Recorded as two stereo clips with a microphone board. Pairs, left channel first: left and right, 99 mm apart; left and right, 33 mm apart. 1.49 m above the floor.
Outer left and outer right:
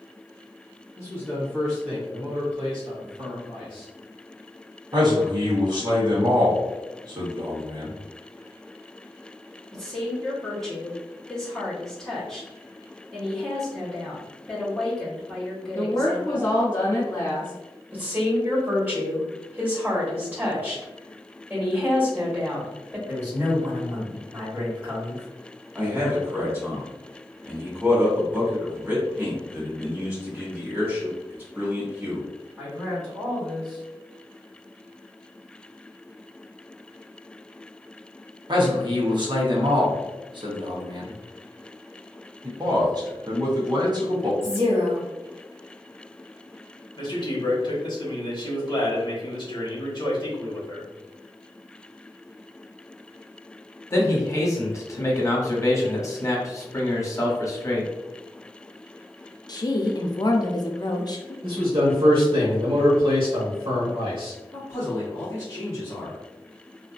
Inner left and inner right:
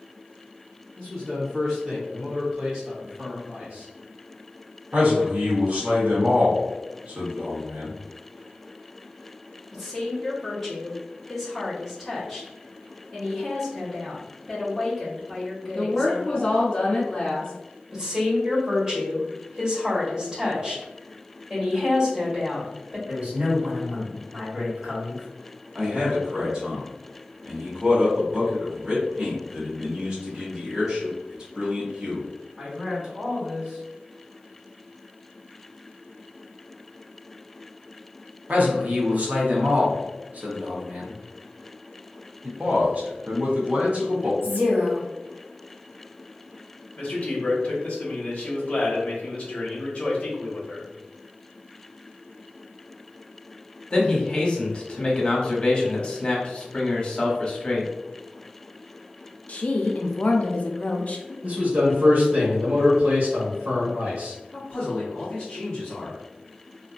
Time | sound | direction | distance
1.0 | a man speaking | 35° left (ahead or behind) | 0.8 m
4.9 | a man speaking | 45° right (ahead or behind) | 1.0 m
9.7 | a woman speaking | centre (ahead or behind) | 1.0 m
15.8 | a woman speaking | 35° left (ahead or behind) | 0.5 m
17.9 | a woman speaking | 20° right (ahead or behind) | 1.7 m
23.1 | a man speaking | 25° right (ahead or behind) | 1.5 m
25.8 | a man speaking | 25° right (ahead or behind) | 1.9 m
32.6 | a man speaking | 30° right (ahead or behind) | 1.6 m
38.5 | a man speaking | 50° right (ahead or behind) | 0.9 m
42.4 | a man speaking | 45° right (ahead or behind) | 0.9 m
44.4 | a woman speaking | 85° right | 1.5 m
47.0 | a man speaking | 50° left (ahead or behind) | 1.1 m
53.9 | a man speaking | 30° left (ahead or behind) | 0.8 m
59.5 | a woman speaking | 45° left (ahead or behind) | 0.5 m
61.4 | a man speaking | 60° right (ahead or behind) | 0.8 m
64.5 | a man speaking | 35° left (ahead or behind) | 1.0 m